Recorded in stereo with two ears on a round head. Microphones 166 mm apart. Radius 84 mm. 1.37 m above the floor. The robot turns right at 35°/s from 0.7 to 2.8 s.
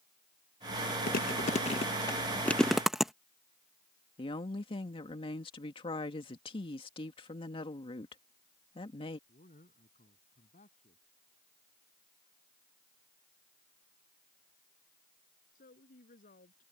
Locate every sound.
1.1 s chewing: 60° left (ahead or behind); by 3.1 s centre (ahead or behind)
4.2 s a woman speaking: 30° left (ahead or behind)
9.3 s a man speaking: 40° left (ahead or behind)
15.6 s a woman speaking: 50° left (ahead or behind)